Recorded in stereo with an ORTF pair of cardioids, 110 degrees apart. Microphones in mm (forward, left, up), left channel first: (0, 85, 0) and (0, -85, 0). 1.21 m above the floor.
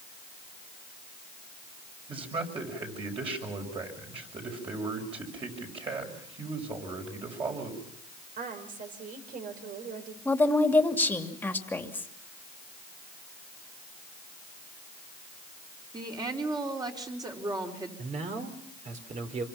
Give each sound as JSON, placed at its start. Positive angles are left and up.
{"t": 2.1, "sound": "a man speaking", "azimuth_deg": -35, "distance_m": 6.5}
{"t": 8.4, "sound": "a woman speaking", "azimuth_deg": -55, "distance_m": 4.5}
{"t": 10.2, "sound": "a woman speaking", "azimuth_deg": 10, "distance_m": 2.5}
{"t": 15.9, "sound": "a woman speaking", "azimuth_deg": -25, "distance_m": 4.5}
{"t": 18.0, "sound": "a man speaking", "azimuth_deg": -45, "distance_m": 4.5}